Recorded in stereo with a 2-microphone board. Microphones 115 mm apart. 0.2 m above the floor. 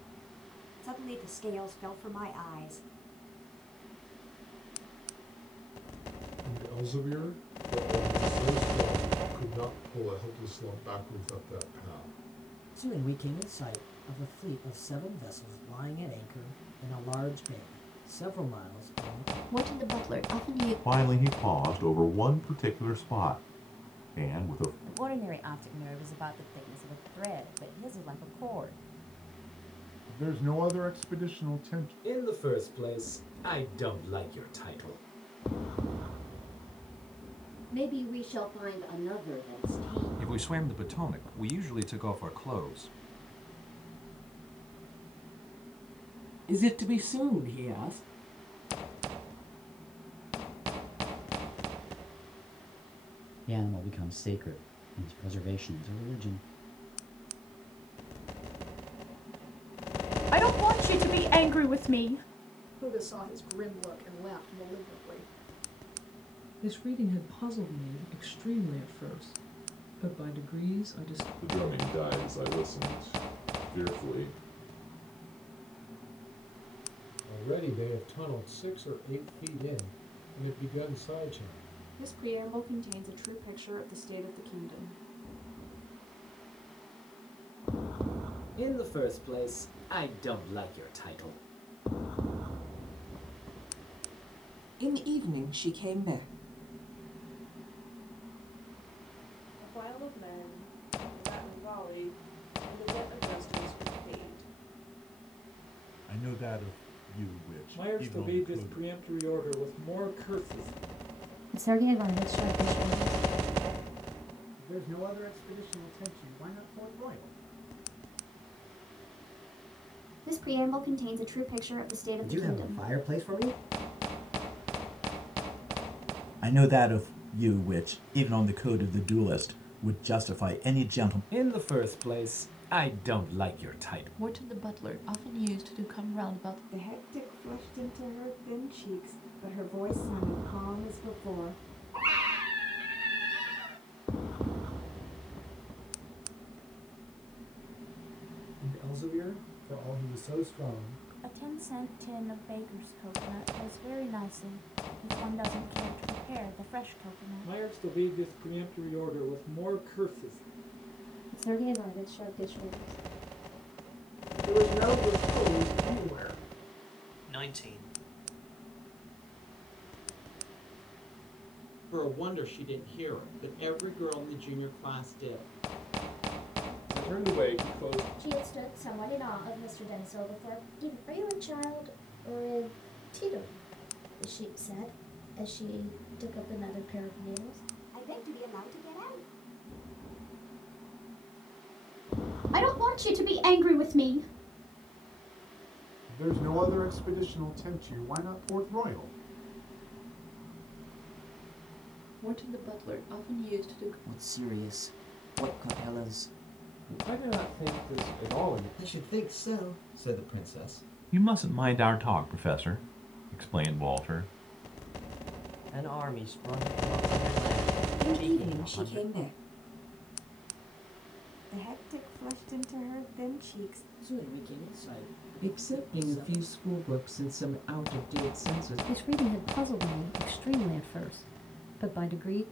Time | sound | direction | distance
0.8 | a woman speaking | 5° left (ahead or behind) | 2.5 m
6.5 | a man speaking | 10° right (ahead or behind) | 4 m
12.8 | a man speaking | 25° left (ahead or behind) | 1.6 m
19.5 | a woman speaking | 5° left (ahead or behind) | 1.2 m
20.9 | a man speaking | 30° left (ahead or behind) | 1.5 m
24.9 | a woman speaking | 20° right (ahead or behind) | 1.0 m
30.1 | a man speaking | 10° right (ahead or behind) | 1.0 m
32.0 | a man speaking | 30° left (ahead or behind) | 3 m
37.7 | a woman speaking | 10° left (ahead or behind) | 3.5 m
40.2 | a man speaking | 5° right (ahead or behind) | 1.1 m
46.5 | a woman speaking | 15° right (ahead or behind) | 2 m
53.5 | a man speaking | 10° left (ahead or behind) | 1.0 m
60.3 | a woman speaking | 20° left (ahead or behind) | 1.2 m
62.8 | a woman speaking | 5° right (ahead or behind) | 2.5 m
66.6 | a woman speaking | centre (ahead or behind) | 3.5 m
71.4 | a man speaking | 30° left (ahead or behind) | 3.5 m
77.3 | a man speaking | 60° left (ahead or behind) | 2 m
82.0 | a woman speaking | 40° right (ahead or behind) | 1.5 m
88.6 | a man speaking | 30° left (ahead or behind) | 2.5 m
94.8 | a woman speaking | 40° right (ahead or behind) | 1.4 m
99.6 | a woman speaking | 30° left (ahead or behind) | 4 m
106.1 | a man speaking | 15° left (ahead or behind) | 1.1 m
107.8 | a man speaking | 25° left (ahead or behind) | 3.5 m
111.5 | a woman speaking | 25° right (ahead or behind) | 1.3 m
114.6 | a man speaking | 25° right (ahead or behind) | 3.5 m
120.3 | a woman speaking | 35° right (ahead or behind) | 1.7 m
122.2 | a man speaking | 20° right (ahead or behind) | 3 m
126.4 | a man speaking | 20° right (ahead or behind) | 1.0 m
131.3 | a man speaking | 20° right (ahead or behind) | 1.0 m
134.2 | a woman speaking | 5° right (ahead or behind) | 1.1 m
136.7 | a woman speaking | 15° right (ahead or behind) | 2.5 m
141.9 | a scream | 30° right (ahead or behind) | 2.5 m
148.6 | a man speaking | 20° right (ahead or behind) | 2.5 m
151.2 | a woman speaking | 20° right (ahead or behind) | 1.1 m
157.4 | a man speaking | 20° left (ahead or behind) | 3.5 m
161.3 | a woman speaking | 35° left (ahead or behind) | 1.2 m
164.5 | a woman speaking | 35° left (ahead or behind) | 3 m
167.3 | a man speaking | 5° left (ahead or behind) | 1.7 m
171.9 | a woman speaking | 60° left (ahead or behind) | 2 m
176.9 | a man speaking | 20° left (ahead or behind) | 3 m
178.2 | a woman speaking | 30° left (ahead or behind) | 4.5 m
181.1 | a woman speaking | 10° left (ahead or behind) | 4 m
187.9 | a woman speaking | 30° left (ahead or behind) | 1.8 m
192.5 | a woman speaking | 30° right (ahead or behind) | 1.3 m
196.1 | a man speaking | 30° right (ahead or behind) | 2 m
202.2 | a woman speaking | 10° right (ahead or behind) | 3.5 m
204.1 | a man speaking | 30° right (ahead or behind) | 1.1 m
207.1 | a man speaking | 30° left (ahead or behind) | 3.5 m
208.8 | a man speaking | 55° left (ahead or behind) | 2.5 m
211.1 | a man speaking | 15° right (ahead or behind) | 1.1 m
215.7 | a man speaking | 10° left (ahead or behind) | 1.5 m
218.0 | a woman speaking | 45° left (ahead or behind) | 2.5 m
221.5 | a woman speaking | 25° right (ahead or behind) | 1.6 m
224.0 | a man speaking | 35° left (ahead or behind) | 2.5 m
225.4 | a woman speaking | 25° right (ahead or behind) | 2.5 m
228.9 | a woman speaking | 15° left (ahead or behind) | 1.3 m